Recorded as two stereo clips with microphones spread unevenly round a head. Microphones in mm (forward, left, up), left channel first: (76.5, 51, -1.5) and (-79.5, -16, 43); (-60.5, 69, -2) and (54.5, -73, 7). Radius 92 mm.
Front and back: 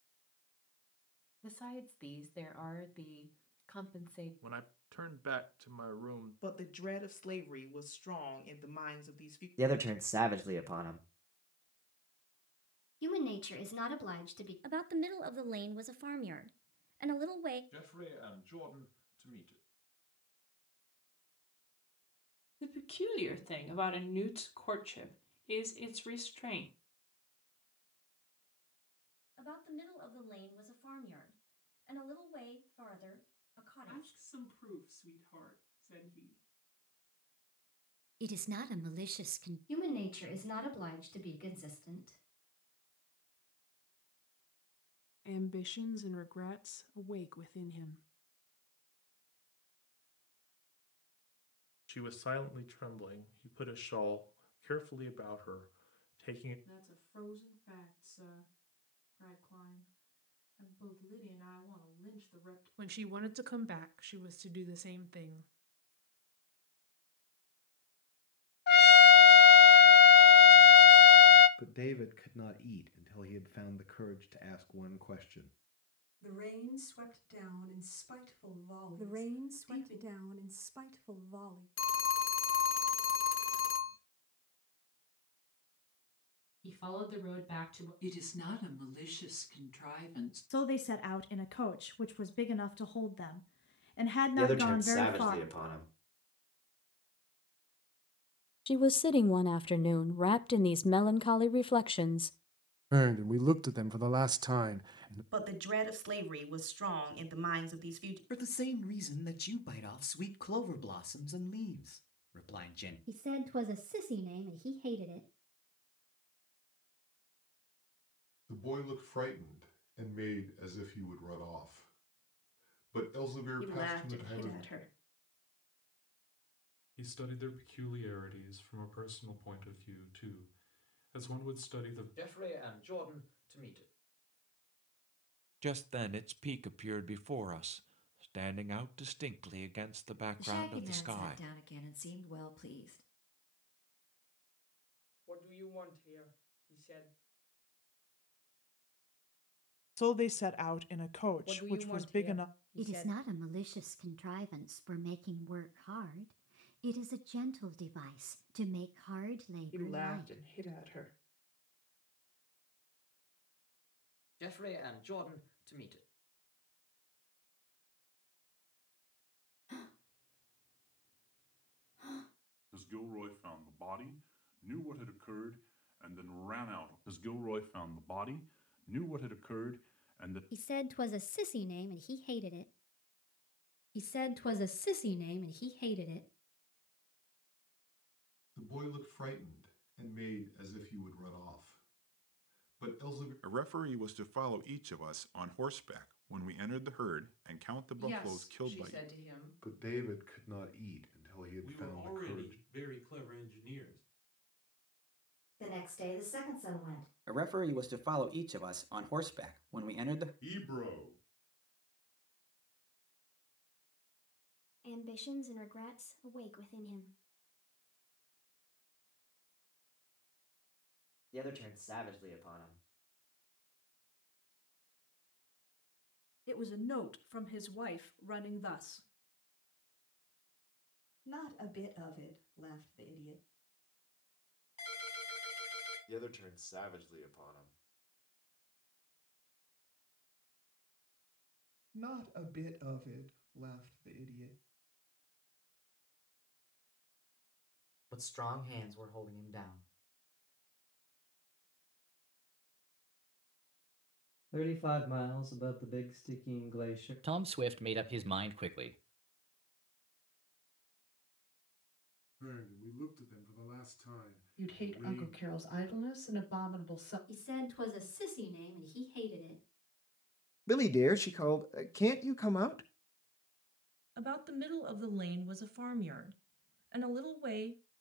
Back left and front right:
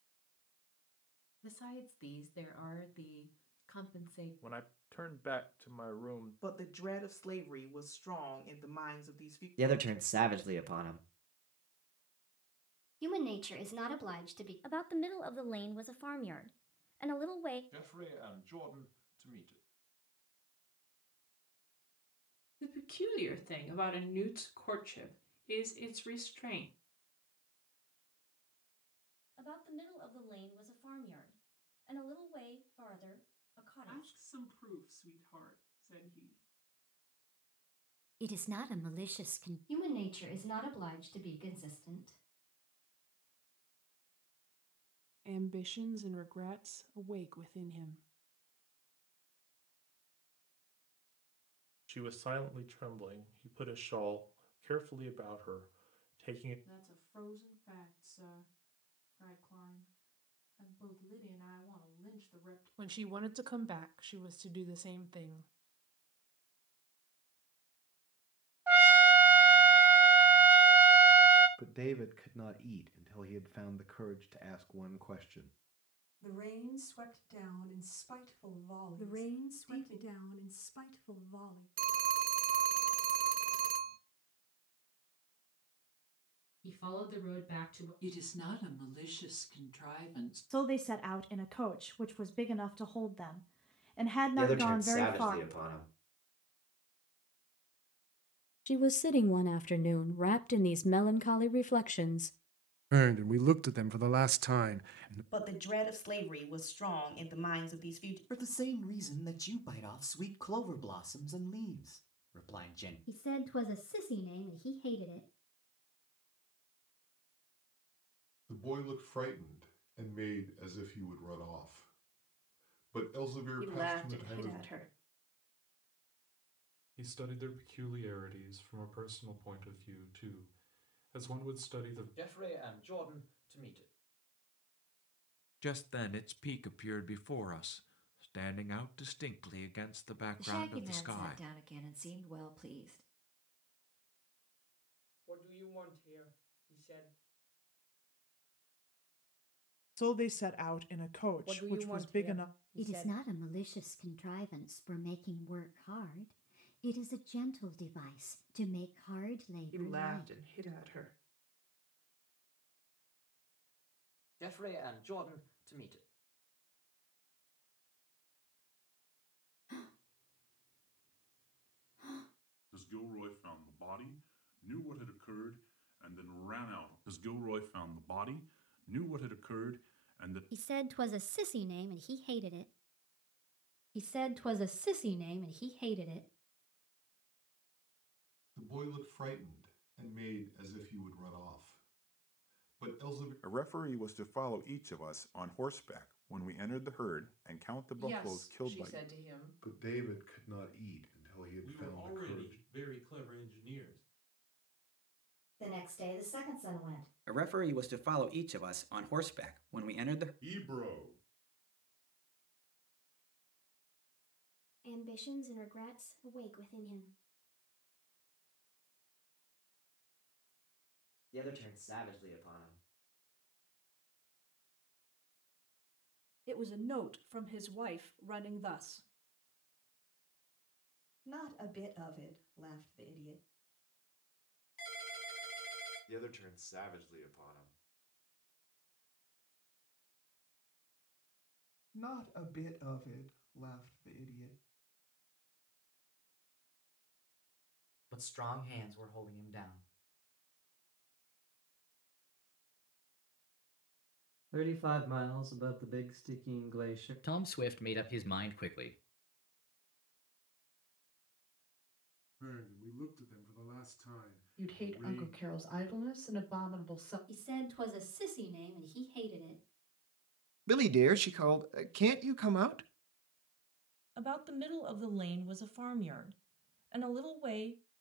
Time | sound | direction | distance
1.4 | a woman speaking | 105° left | 1.8 m
4.4 | a man speaking | 150° right | 0.8 m
6.4 | a woman speaking | 55° left | 1.7 m
9.6 | a man speaking | 70° right | 0.7 m
13.0 | a woman speaking | 40° left | 3 m
14.6 | a woman speaking | 160° right | 0.7 m
17.7 | a man speaking | 20° left | 5.5 m
22.6 | a woman speaking | 80° left | 2 m
29.4 | a woman speaking | 60° left | 7.5 m
33.9 | a woman speaking | 55° left | 8.5 m
38.2 | a woman speaking | 130° right | 0.8 m
39.7 | a woman speaking | 60° left | 4 m
45.2 | a woman speaking | 10° left | 0.7 m
51.9 | a man speaking | 10° left | 1.4 m
56.6 | a woman speaking | 50° left | 8 m
62.8 | a woman speaking | 115° right | 0.8 m
68.7 | a trumpet | 30° left | 0.8 m
71.6 | a man speaking | 35° left | 1.0 m
76.2 | a woman speaking | 55° left | 5.5 m
79.0 | a woman speaking | 125° left | 1.6 m
81.8 | a phone ringing | straight ahead | 0.6 m
86.6 | a woman speaking | 80° left | 6.5 m
88.0 | a woman speaking | 60° left | 9.5 m
90.5 | a woman speaking | 40° left | 0.9 m
94.4 | a man speaking | 80° left | 4 m
98.7 | a woman speaking | 80° left | 0.6 m
102.9 | a man speaking | 80° right | 0.6 m
105.3 | a woman speaking | straight behind | 2 m
108.3 | a man speaking | 55° left | 1.7 m
113.1 | a woman speaking | 155° left | 1.1 m
118.5 | a man speaking | 45° left | 6 m
123.6 | a woman speaking | 30° left | 2.5 m
127.0 | a man speaking | 20° left | 3 m
132.2 | a man speaking | 70° left | 6 m
135.6 | a man speaking | 145° left | 0.7 m
140.4 | a woman speaking | 35° left | 1.4 m
145.3 | a woman speaking | 70° left | 3.5 m
150.0 | a woman speaking | 75° left | 0.6 m
151.5 | a woman speaking | 25° left | 0.9 m
152.8 | a woman speaking | straight behind | 0.6 m
159.7 | a woman speaking | 20° right | 4 m
164.4 | a man speaking | 55° left | 2.5 m
169.7 | a gasp | 75° left | 4 m
172.7 | a man speaking | 120° left | 2 m
177.1 | a man speaking | 55° right | 1.3 m
180.5 | a woman speaking | 15° right | 0.6 m
183.9 | a woman speaking | 35° left | 1.4 m
188.6 | a man speaking | 10° left | 5.5 m
193.4 | a man speaking | 155° right | 0.7 m
198.0 | a woman speaking | 25° left | 6 m
199.6 | a man speaking | 100° left | 2.5 m
201.6 | a man speaking | 60° left | 5.5 m
205.6 | a woman speaking | 70° left | 5.5 m
207.3 | a man speaking | 80° right | 1.0 m
210.4 | a man speaking | 15° left | 4 m
214.8 | a woman speaking | 75° left | 2 m
221.3 | a man speaking | 90° left | 2.5 m
226.5 | a woman speaking | 10° left | 1.6 m
231.2 | a woman speaking | 40° left | 7 m
234.8 | a ringtone | 80° left | 7.5 m
236.1 | a man speaking | 90° left | 2.5 m
241.9 | a woman speaking | 165° left | 2.0 m
248.1 | a man speaking | 95° left | 3 m
254.5 | a man speaking | 30° right | 1.8 m
257.2 | a man speaking | 140° left | 0.8 m
262.4 | a man speaking | 55° left | 8.5 m
264.6 | a woman speaking | 45° left | 5 m
267.3 | a woman speaking | 20° left | 6 m
270.7 | a man speaking | 50° right | 0.8 m
274.2 | a woman speaking | 110° right | 1.2 m